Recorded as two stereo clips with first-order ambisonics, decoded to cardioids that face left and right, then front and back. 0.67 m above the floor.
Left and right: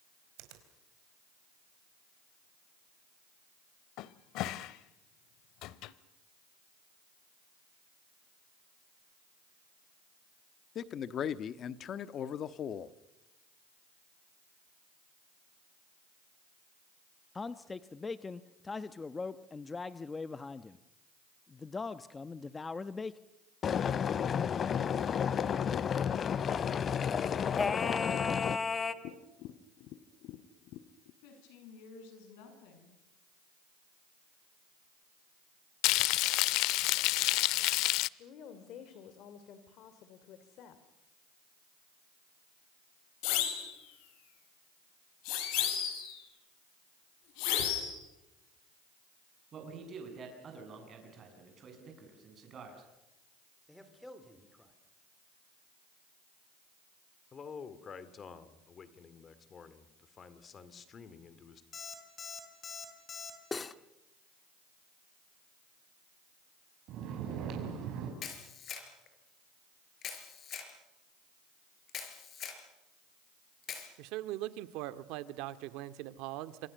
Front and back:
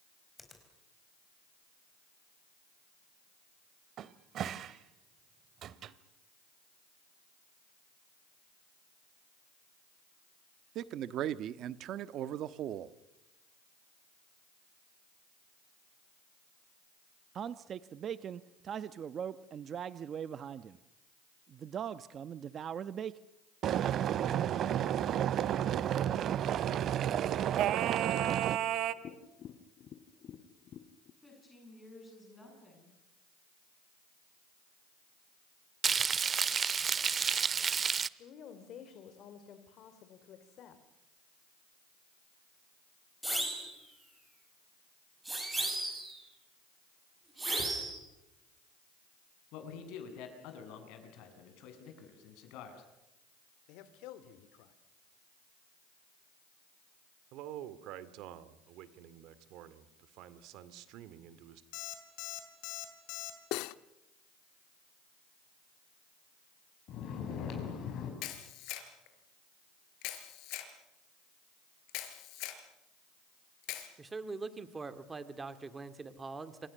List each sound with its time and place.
0.4 s a finger snap: 80° right, 4.5 m
4.0 s a cupboard door: 125° left, 1.0 m
10.8 s a man speaking: 140° left, 1.0 m
17.4 s a man speaking: 155° left, 0.6 m
23.6 s boiling: 145° left, 0.6 m
27.6 s singing: 160° left, 1.0 m
29.0 s tapping: 55° left, 1.8 m
31.2 s a woman speaking: 85° left, 9 m
35.8 s frying: 115° left, 0.5 m
38.2 s a woman speaking: 50° left, 2.5 m
43.2 s a siren: 90° left, 5 m; by 47.9 s 100° left, 8 m
49.5 s a man speaking: 30° right, 6.5 m
53.7 s a man speaking: 5° left, 2.5 m
57.3 s a man speaking: 155° left, 2 m
61.7 s an alarm clock: 25° left, 4.5 m
63.5 s cutlery clinking: 15° left, 0.9 m
66.9 s snoring: 50° right, 6 m
68.2 s a camera shutter: 30° left, 4.5 m
74.0 s a man speaking: 105° right, 1.5 m